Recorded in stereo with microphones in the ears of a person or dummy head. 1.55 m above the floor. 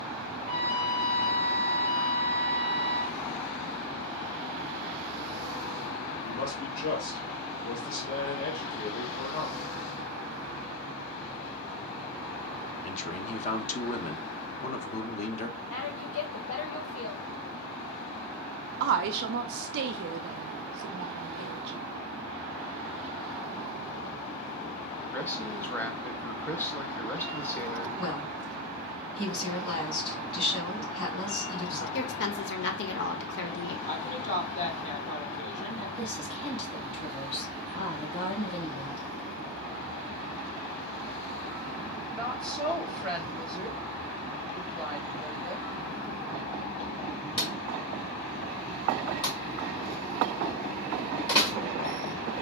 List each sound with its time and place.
0.5 s a trumpet: 50° left (ahead or behind), 1.2 m
6.2 s a man speaking: 55° left (ahead or behind), 1.3 m
12.8 s a man speaking: 40° left (ahead or behind), 0.8 m
15.6 s a woman speaking: 80° left, 1.6 m
18.8 s a woman speaking: 55° right (ahead or behind), 0.5 m
25.1 s a man speaking: 15° left (ahead or behind), 0.8 m
28.0 s a woman speaking: 25° left (ahead or behind), 3 m
31.9 s a woman speaking: 65° left (ahead or behind), 0.9 m
33.9 s a woman speaking: 40° left (ahead or behind), 1.7 m
36.0 s a woman speaking: 30° left (ahead or behind), 1.6 m
42.1 s a woman speaking: 5° left (ahead or behind), 1.0 m
47.4 s a drawer: 30° left (ahead or behind), 1.8 m